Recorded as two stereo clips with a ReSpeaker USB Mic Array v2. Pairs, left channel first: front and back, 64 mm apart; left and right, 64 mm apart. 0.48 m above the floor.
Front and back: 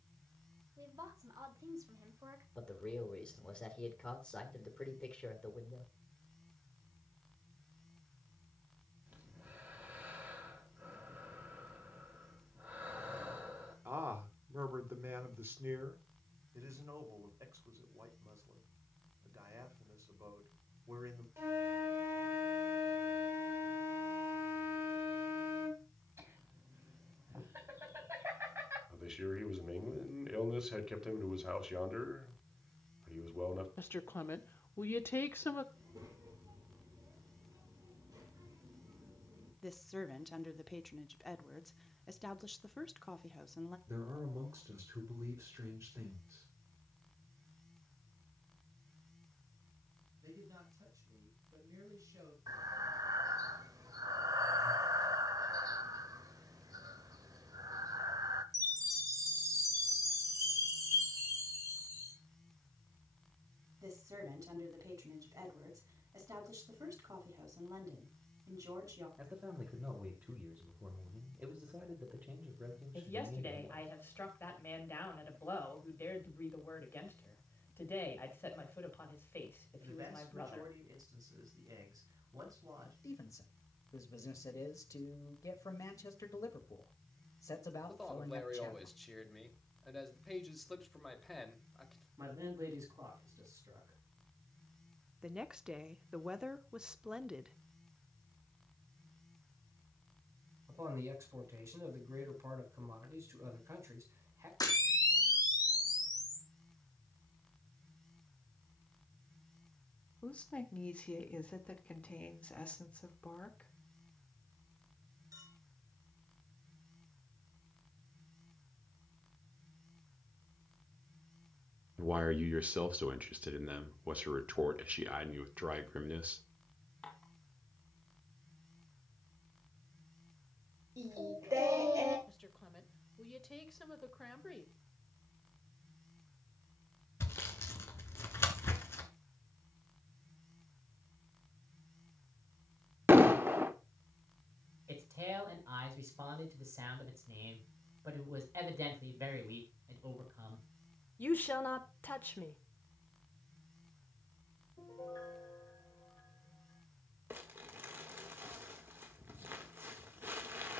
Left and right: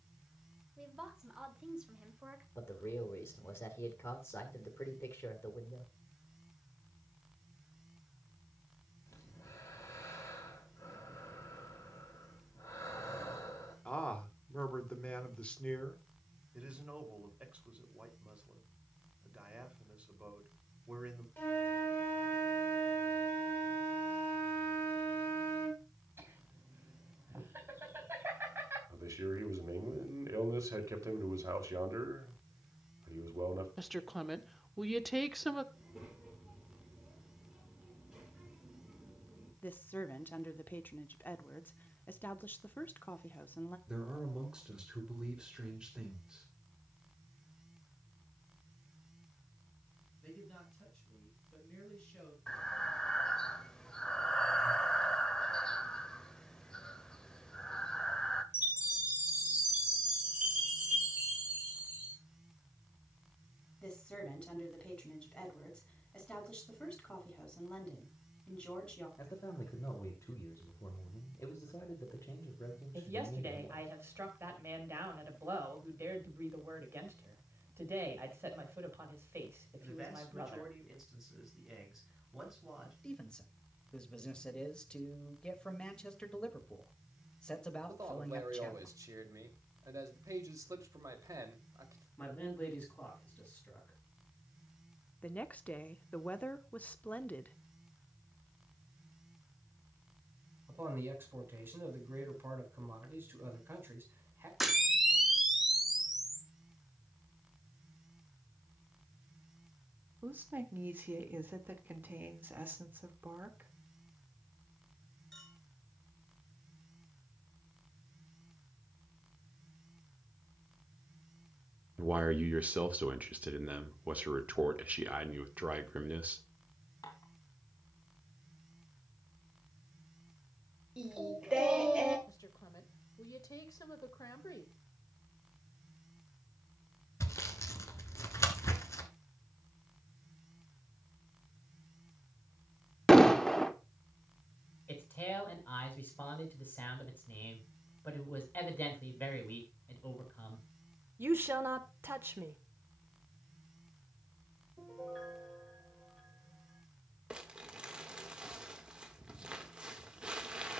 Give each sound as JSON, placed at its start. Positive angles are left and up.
{"t": 0.8, "sound": "a woman speaking", "azimuth_deg": -175, "distance_m": 3.0}
{"t": 2.5, "sound": "a man speaking", "azimuth_deg": 65, "distance_m": 1.9}
{"t": 9.1, "sound": "breathing", "azimuth_deg": 125, "distance_m": 3.0}
{"t": 13.8, "sound": "a man speaking", "azimuth_deg": 150, "distance_m": 1.7}
{"t": 16.5, "sound": "a man speaking", "azimuth_deg": -160, "distance_m": 2.0}
{"t": 21.4, "sound": "a flute", "azimuth_deg": 140, "distance_m": 2.5}
{"t": 26.2, "sound": "laughter", "azimuth_deg": -140, "distance_m": 4.0}
{"t": 28.9, "sound": "a man speaking", "azimuth_deg": -100, "distance_m": 2.0}
{"t": 33.8, "sound": "a woman speaking", "azimuth_deg": -5, "distance_m": 0.9}
{"t": 35.7, "sound": "a child speaking", "azimuth_deg": -175, "distance_m": 6.5}
{"t": 39.6, "sound": "a woman speaking", "azimuth_deg": 85, "distance_m": 0.8}
{"t": 43.9, "sound": "a man speaking", "azimuth_deg": -165, "distance_m": 2.0}
{"t": 50.2, "sound": "a man speaking", "azimuth_deg": 165, "distance_m": 10.0}
{"t": 52.5, "sound": "breathing", "azimuth_deg": 165, "distance_m": 0.8}
{"t": 58.5, "sound": "a chime", "azimuth_deg": -165, "distance_m": 6.5}
{"t": 63.8, "sound": "a woman speaking", "azimuth_deg": 160, "distance_m": 4.5}
{"t": 69.2, "sound": "a man speaking", "azimuth_deg": 125, "distance_m": 2.0}
{"t": 72.9, "sound": "a woman speaking", "azimuth_deg": -50, "distance_m": 3.5}
{"t": 79.8, "sound": "a man speaking", "azimuth_deg": -175, "distance_m": 6.5}
{"t": 83.0, "sound": "a man speaking", "azimuth_deg": 15, "distance_m": 1.8}
{"t": 87.9, "sound": "a man speaking", "azimuth_deg": -90, "distance_m": 2.0}
{"t": 92.2, "sound": "a man speaking", "azimuth_deg": 160, "distance_m": 7.0}
{"t": 95.2, "sound": "a woman speaking", "azimuth_deg": 120, "distance_m": 0.8}
{"t": 100.7, "sound": "a man speaking", "azimuth_deg": -145, "distance_m": 4.0}
{"t": 104.6, "sound": "a camera shutter", "azimuth_deg": -5, "distance_m": 2.0}
{"t": 110.2, "sound": "a woman speaking", "azimuth_deg": -55, "distance_m": 1.4}
{"t": 115.3, "sound": "a clink", "azimuth_deg": 170, "distance_m": 4.5}
{"t": 122.0, "sound": "a man speaking", "azimuth_deg": -135, "distance_m": 1.1}
{"t": 127.0, "sound": "dishes clattering", "azimuth_deg": 75, "distance_m": 2.5}
{"t": 131.0, "sound": "singing", "azimuth_deg": -165, "distance_m": 2.0}
{"t": 132.3, "sound": "a woman speaking", "azimuth_deg": 85, "distance_m": 1.6}
{"t": 137.2, "sound": "sawing", "azimuth_deg": 45, "distance_m": 1.3}
{"t": 143.1, "sound": "an explosion", "azimuth_deg": 165, "distance_m": 0.8}
{"t": 144.9, "sound": "a man speaking", "azimuth_deg": 145, "distance_m": 3.0}
{"t": 151.2, "sound": "a woman speaking", "azimuth_deg": -50, "distance_m": 1.1}
{"t": 154.8, "sound": "a piano", "azimuth_deg": 0, "distance_m": 4.0}
{"t": 157.3, "sound": "crumpling", "azimuth_deg": -155, "distance_m": 1.2}